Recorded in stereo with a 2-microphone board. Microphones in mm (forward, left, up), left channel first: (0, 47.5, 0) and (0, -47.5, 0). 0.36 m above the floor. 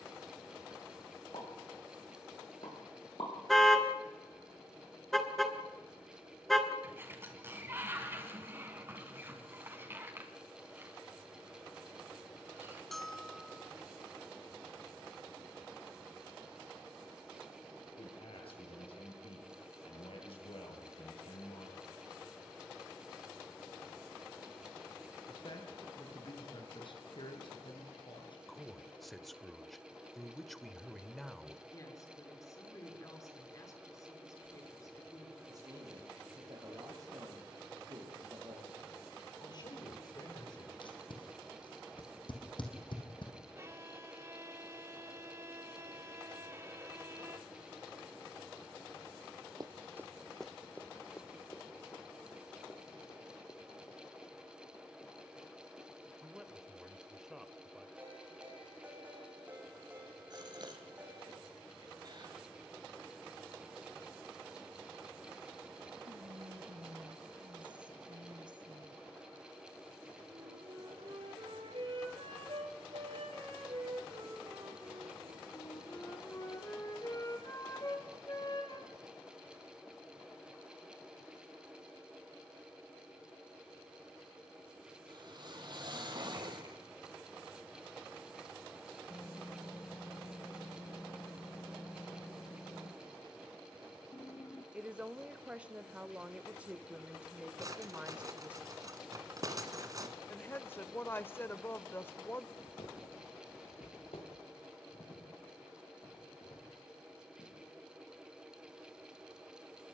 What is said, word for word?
Said Scrooge, through which we hurry now. Yes, but if somebody else had asked to see these pages, it would have been seen. We've got a lot of stuff. Good, the whole. I'll show you the transits. We went this morning to the shop to buy. It is only a question of how long it will take women to make up their minds to this. And hence that what I said above doth what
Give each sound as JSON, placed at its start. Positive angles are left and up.
{"t": 1.3, "sound": "a pop", "side_deg": 60, "distance_m": 8.5}
{"t": 3.5, "sound": "a car horn", "side_deg": 5, "distance_m": 2.5}
{"t": 6.8, "sound": "a sliding door", "side_deg": -25, "distance_m": 3.0}
{"t": 12.9, "sound": "a bell", "side_deg": 5, "distance_m": 0.7}
{"t": 17.9, "sound": "a man speaking", "side_deg": 70, "distance_m": 7.5}
{"t": 25.3, "sound": "a man speaking", "side_deg": 55, "distance_m": 5.0}
{"t": 28.5, "sound": "a man speaking", "side_deg": 0, "distance_m": 1.3}
{"t": 31.7, "sound": "a woman speaking", "side_deg": 35, "distance_m": 6.0}
{"t": 35.5, "sound": "a man speaking", "side_deg": -40, "distance_m": 7.5}
{"t": 39.4, "sound": "a man speaking", "side_deg": 50, "distance_m": 8.5}
{"t": 40.8, "sound": "tape being pulled", "side_deg": 60, "distance_m": 4.0}
{"t": 43.5, "sound": "a violin", "side_deg": -25, "distance_m": 1.0}
{"t": 49.6, "sound": "running footsteps", "side_deg": -50, "distance_m": 0.6}
{"t": 56.2, "sound": "a man speaking", "side_deg": -5, "distance_m": 1.5}
{"t": 58.0, "sound": "a ringtone", "side_deg": -20, "distance_m": 8.5}
{"t": 60.3, "sound": "a gasp", "side_deg": -50, "distance_m": 2.5}
{"t": 66.0, "sound": "whispering", "side_deg": -50, "distance_m": 3.0}
{"t": 70.3, "sound": "a flute", "side_deg": -70, "distance_m": 4.5}
{"t": 75.5, "sound": "a flute", "side_deg": 45, "distance_m": 4.0}
{"t": 85.1, "sound": "a whoosh", "side_deg": -50, "distance_m": 3.0}
{"t": 89.1, "sound": "typing on a keyboard", "side_deg": 30, "distance_m": 0.8}
{"t": 94.7, "sound": "a woman speaking", "side_deg": -10, "distance_m": 0.8}
{"t": 97.6, "sound": "a drawer", "side_deg": -35, "distance_m": 1.7}
{"t": 100.3, "sound": "a woman speaking", "side_deg": 25, "distance_m": 0.9}
{"t": 102.6, "sound": "footsteps", "side_deg": 70, "distance_m": 3.0}